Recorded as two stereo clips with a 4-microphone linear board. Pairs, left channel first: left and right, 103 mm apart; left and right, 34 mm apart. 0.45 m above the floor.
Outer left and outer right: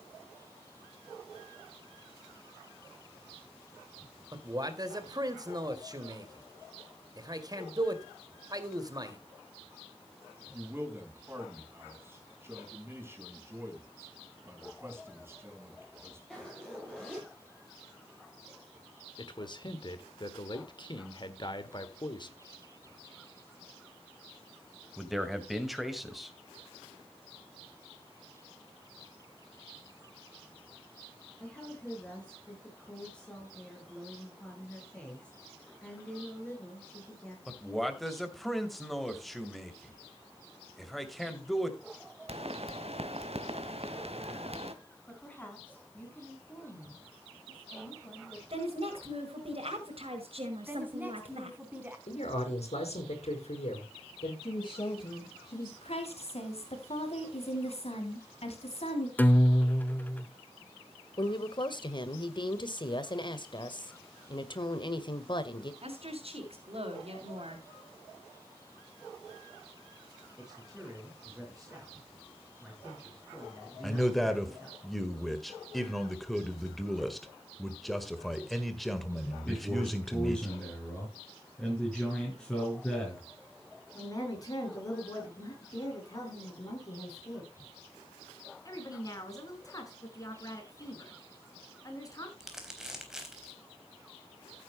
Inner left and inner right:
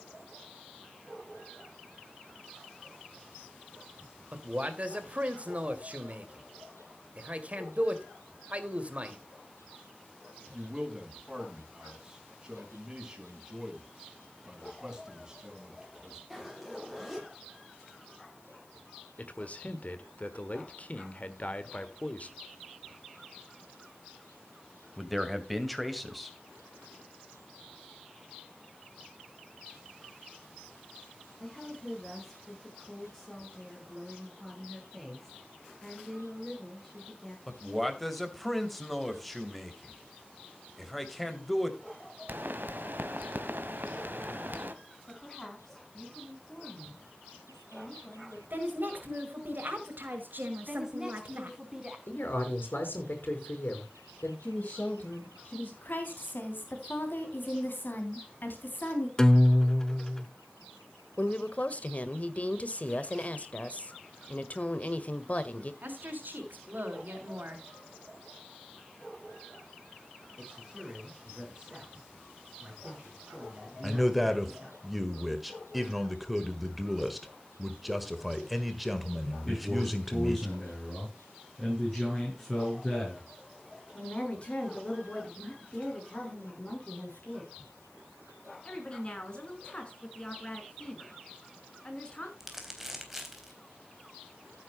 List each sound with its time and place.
4.3 s a man speaking: 35° right (ahead or behind), 2 m
10.5 s a man speaking: 20° right (ahead or behind), 4 m
16.3 s a zipper: 5° left (ahead or behind), 9.5 m
19.2 s a man speaking: 45° left (ahead or behind), 1.6 m
25.0 s a man speaking: centre (ahead or behind), 2 m
31.4 s a woman speaking: 10° left (ahead or behind), 8 m
37.5 s a man speaking: centre (ahead or behind), 2.5 m
42.3 s a pop: 65° right (ahead or behind), 1.8 m
45.1 s a woman speaking: 15° left (ahead or behind), 5 m
48.5 s a woman speaking: 60° right (ahead or behind), 5.5 m
50.7 s a woman speaking: 15° right (ahead or behind), 4 m
52.1 s a man speaking: 70° left (ahead or behind), 5 m
54.4 s a woman speaking: 40° left (ahead or behind), 2 m
55.8 s a woman speaking: 65° left (ahead or behind), 3 m
59.2 s a guitar: 15° left (ahead or behind), 0.7 m
61.2 s a woman speaking: 45° left (ahead or behind), 1.6 m
65.8 s a woman speaking: 60° right (ahead or behind), 5.5 m
70.4 s a man speaking: 5° right (ahead or behind), 5.5 m
73.8 s a man speaking: centre (ahead or behind), 1.5 m
79.5 s a man speaking: 10° left (ahead or behind), 8 m
84.0 s a woman speaking: 35° left (ahead or behind), 8 m
88.7 s a woman speaking: 35° left (ahead or behind), 5 m
92.4 s crumpling: 5° right (ahead or behind), 3.5 m